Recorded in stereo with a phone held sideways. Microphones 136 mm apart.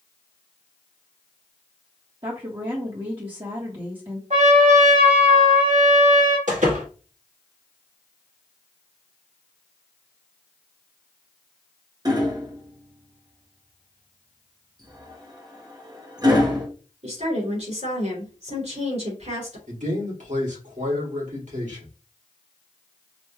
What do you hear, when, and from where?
2.2 s a woman speaking: 40° right (ahead or behind), 1.2 m
4.3 s a trumpet: 65° right (ahead or behind), 1.9 m
6.5 s a door slam: 70° right (ahead or behind), 1.4 m
12.1 s hammering: 30° right (ahead or behind), 1.0 m
17.0 s a woman speaking: 60° right (ahead or behind), 3 m
19.7 s a man speaking: 70° right (ahead or behind), 2 m